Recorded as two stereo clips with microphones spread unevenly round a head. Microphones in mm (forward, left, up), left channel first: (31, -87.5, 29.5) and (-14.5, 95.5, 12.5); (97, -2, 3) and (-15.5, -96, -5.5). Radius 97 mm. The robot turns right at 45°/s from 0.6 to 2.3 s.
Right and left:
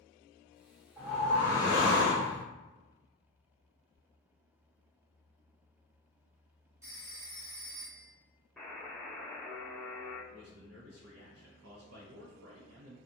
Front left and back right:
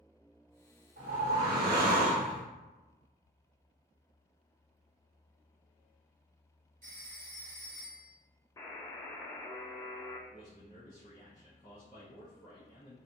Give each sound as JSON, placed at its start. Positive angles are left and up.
{"t": 1.0, "sound": "a whoosh", "azimuth_deg": -170, "distance_m": 0.7}
{"t": 6.8, "sound": "a phone ringing", "azimuth_deg": 180, "distance_m": 0.9}
{"t": 8.6, "sound": "a buzzer", "azimuth_deg": 0, "distance_m": 0.5}
{"t": 10.3, "sound": "a man speaking", "azimuth_deg": 115, "distance_m": 0.6}